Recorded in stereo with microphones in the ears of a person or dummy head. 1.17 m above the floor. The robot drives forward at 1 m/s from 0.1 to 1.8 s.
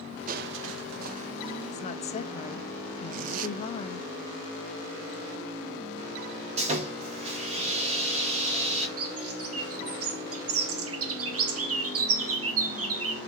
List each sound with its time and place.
0.3 s crushing: 45° right (ahead or behind), 0.7 m; by 2.7 s 25° right (ahead or behind), 1.2 m
1.7 s a woman speaking: 35° left (ahead or behind), 1.0 m; by 4.1 s 30° left (ahead or behind), 1.0 m
3.1 s a zipper: 50° right (ahead or behind), 0.7 m
6.6 s sawing: 30° right (ahead or behind), 2.5 m
9.0 s a bird: 75° right (ahead or behind), 1.4 m